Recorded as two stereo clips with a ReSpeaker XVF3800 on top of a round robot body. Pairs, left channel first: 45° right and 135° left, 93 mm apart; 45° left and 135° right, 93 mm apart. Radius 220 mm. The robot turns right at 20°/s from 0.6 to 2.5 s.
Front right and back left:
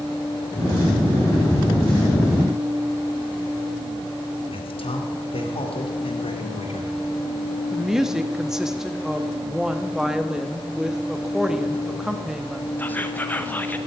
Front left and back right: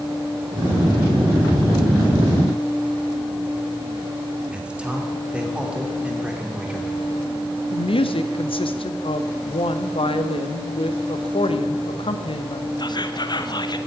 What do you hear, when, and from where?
4.5 s a man speaking: 55° right, 2.5 m
7.7 s a woman speaking: 50° left, 1.3 m
12.8 s whispering: 20° left, 1.3 m